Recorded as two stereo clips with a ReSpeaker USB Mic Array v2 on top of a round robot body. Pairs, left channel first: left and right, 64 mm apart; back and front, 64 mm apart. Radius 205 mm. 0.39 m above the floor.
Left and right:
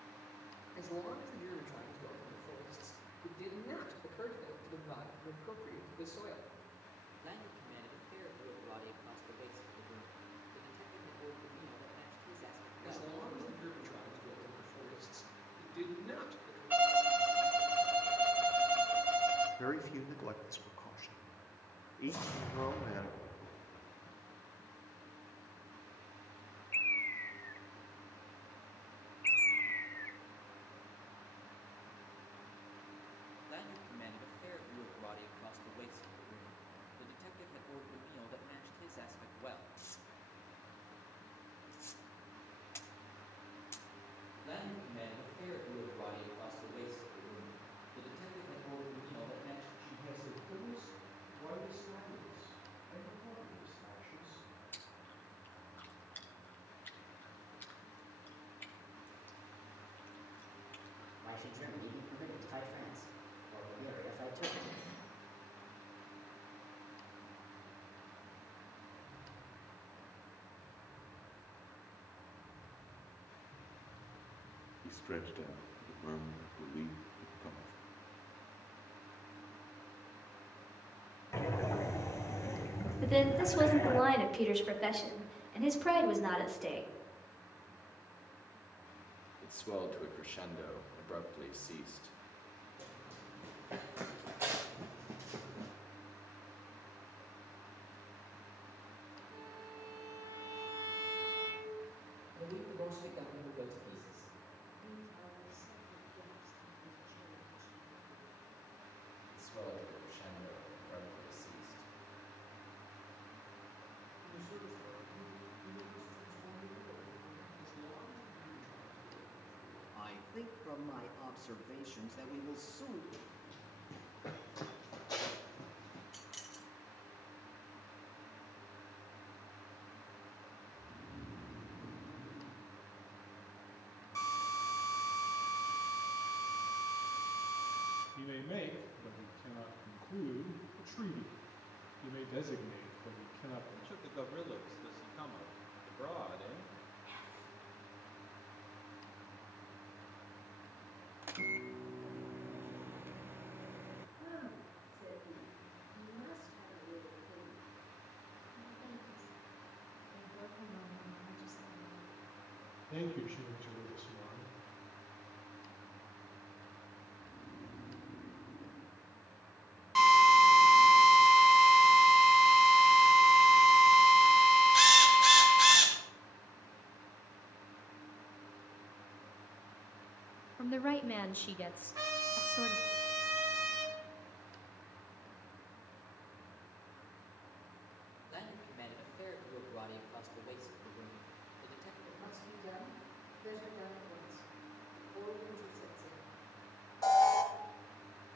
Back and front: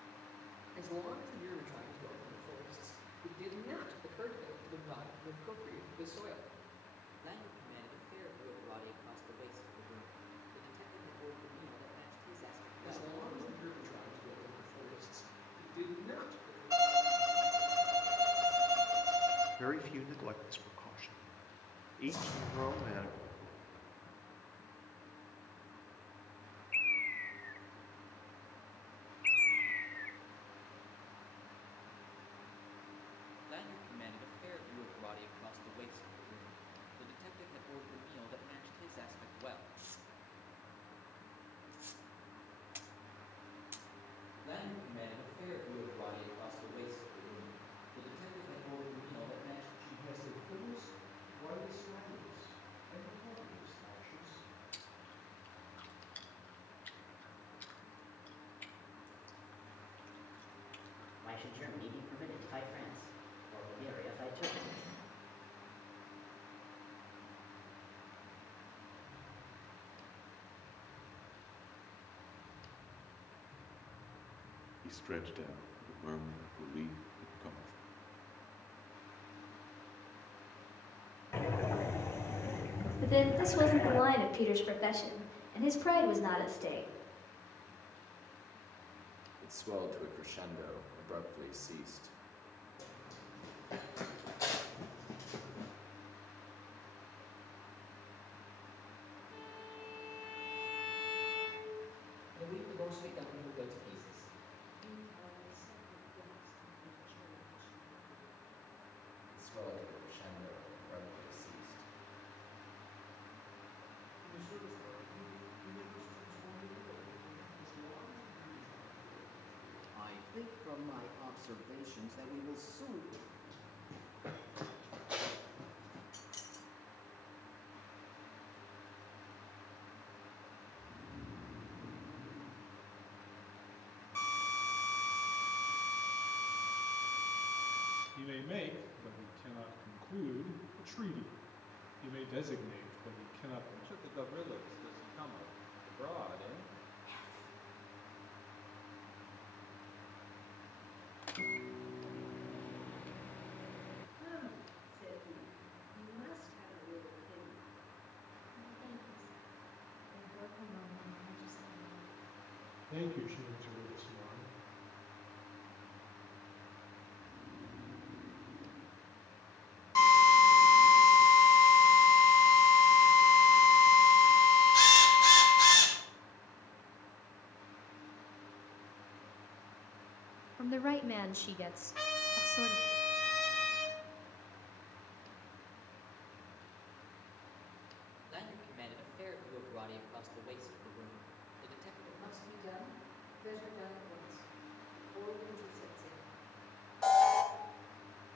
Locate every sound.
0.8 s a man speaking: 60° left, 2.5 m
7.2 s a man speaking: 40° right, 1.7 m
12.8 s a man speaking: 175° left, 3.5 m
16.7 s a violin: 30° right, 1.7 m
19.6 s a man speaking: 110° left, 1.3 m
22.1 s an explosion: 145° left, 1.0 m
26.7 s a bird: 125° left, 0.6 m
33.5 s a man speaking: 125° left, 1.6 m
39.8 s tearing paper: 50° left, 0.9 m
44.4 s a man speaking: 170° left, 4 m
49.8 s a man speaking: 150° right, 4 m
54.7 s chewing: 135° left, 1.6 m
61.2 s a man speaking: 120° right, 6.5 m
64.4 s cutlery clinking: 150° left, 6 m
69.0 s an explosion: 130° right, 6 m
74.8 s a man speaking: 95° left, 1.6 m
81.3 s breathing: 135° left, 0.9 m
83.0 s a woman speaking: straight behind, 2.5 m
89.4 s a man speaking: 25° left, 1.8 m
92.8 s running footsteps: 150° right, 2 m; by 95.7 s 130° right, 0.6 m
99.3 s a violin: 110° right, 6.5 m
102.3 s a man speaking: 85° right, 2.5 m
104.8 s a woman speaking: 130° right, 5 m
109.3 s a man speaking: 125° left, 5.5 m
114.2 s a man speaking: 75° right, 2 m
117.6 s a man speaking: 165° left, 6.5 m
120.0 s a man speaking: 15° left, 1.6 m
123.1 s running footsteps: straight ahead, 0.7 m; by 126.0 s 80° left, 1.7 m
126.1 s keys jangling: straight behind, 1.1 m
130.7 s snoring: 100° right, 6 m
134.2 s a drill: 125° left, 3 m
138.2 s a man speaking: 85° left, 3 m
143.7 s a man speaking: 15° left, 1.5 m
147.1 s whispering: 150° right, 5 m
151.2 s a microwave: 130° right, 0.8 m
154.2 s a woman speaking: 90° right, 6.5 m
158.5 s a woman speaking: 115° left, 3 m
162.9 s a man speaking: 30° left, 2.5 m
167.2 s snoring: 65° left, 1.9 m
169.9 s a drill: straight behind, 4.5 m
174.7 s a drill: 175° right, 2.5 m
180.6 s a woman speaking: 145° left, 1.0 m
181.9 s a trumpet: 95° right, 2.5 m
188.3 s a man speaking: 70° left, 3 m
192.0 s a woman speaking: 140° right, 6 m
197.0 s an alarm: 100° left, 1.9 m